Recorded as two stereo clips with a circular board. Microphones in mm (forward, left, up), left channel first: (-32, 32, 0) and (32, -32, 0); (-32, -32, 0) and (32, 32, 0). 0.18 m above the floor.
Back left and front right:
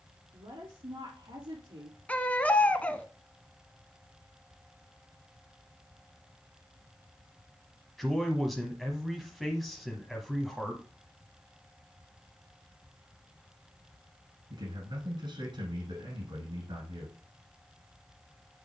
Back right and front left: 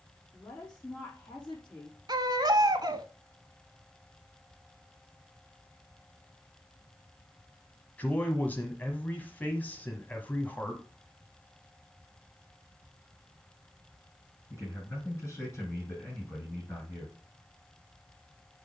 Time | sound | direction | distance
0.3 | a woman speaking | 60° right | 5.5 m
2.1 | a baby crying | 65° left | 0.7 m
8.0 | a man speaking | 135° right | 1.1 m
14.5 | a man speaking | 75° right | 6 m